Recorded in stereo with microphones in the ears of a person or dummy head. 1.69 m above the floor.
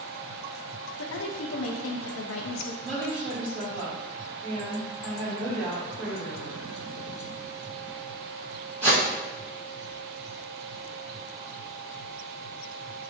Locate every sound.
1.0 s a woman speaking: 80° left, 0.6 m
2.8 s a woman speaking: 45° right (ahead or behind), 2.0 m
8.8 s a whoosh: 15° right (ahead or behind), 1.6 m